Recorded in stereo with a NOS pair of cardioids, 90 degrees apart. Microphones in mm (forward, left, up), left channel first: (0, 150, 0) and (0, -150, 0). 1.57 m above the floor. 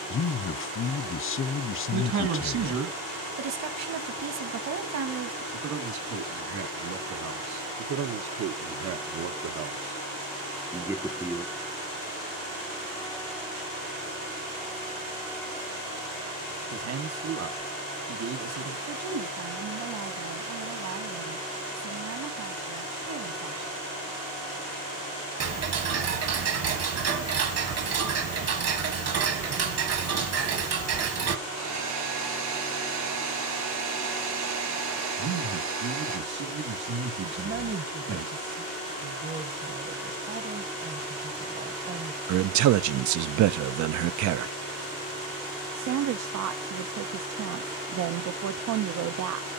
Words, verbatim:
You have freed the Cylinder Sneaker time of seizure. The destruction of the peace of the whole family. He put on his coat and hat and left the house. He put on his coat and hat and left the house. He Whitfield. His hands flew up. He gave a sort of Her intelligence is better than her character. Sanders thought he would take his chance, then before Tony rode back,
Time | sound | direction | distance
0.1 | a man speaking | 45° left | 0.9 m
1.9 | a man speaking | 65° right | 2 m
3.4 | a woman speaking | 60° right | 1.7 m
5.5 | a man speaking | 70° right | 2.5 m
7.8 | a man speaking | 70° right | 1.1 m
10.7 | a man speaking | 10° right | 0.5 m
16.7 | a man speaking | 55° right | 1.7 m
18.9 | a woman speaking | 70° right | 2.5 m
25.4 | ticking | 55° right | 1.5 m
31.5 | a hair dryer | 70° right | 3.5 m
35.2 | a man speaking | 70° right | 2.5 m
37.2 | a woman speaking | 45° right | 1.2 m
42.3 | a man speaking | 70° right | 0.6 m
45.7 | a woman speaking | 65° right | 0.6 m